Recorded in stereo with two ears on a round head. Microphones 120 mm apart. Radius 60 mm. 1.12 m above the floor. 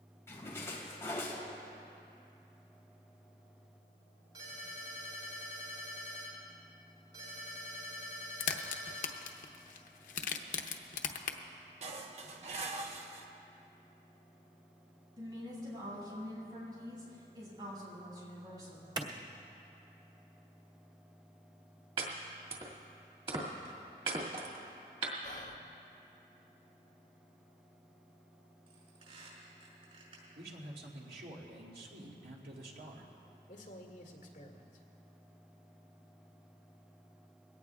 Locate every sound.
0.3 s a splash: 20° left (ahead or behind), 2 m
4.3 s a ringtone: 30° right (ahead or behind), 5 m
8.4 s a crack: 65° left (ahead or behind), 0.8 m
11.8 s dishes clattering: 50° right (ahead or behind), 1.1 m
15.2 s a woman speaking: 30° right (ahead or behind), 6 m
19.0 s a clap: 35° right (ahead or behind), 1.1 m
22.0 s chopping: 40° right (ahead or behind), 2 m
25.2 s whispering: 60° left (ahead or behind), 1.3 m
28.7 s a squeak: 55° right (ahead or behind), 6 m
30.4 s a man speaking: 80° right, 2.5 m
33.5 s a man speaking: 60° left (ahead or behind), 2.0 m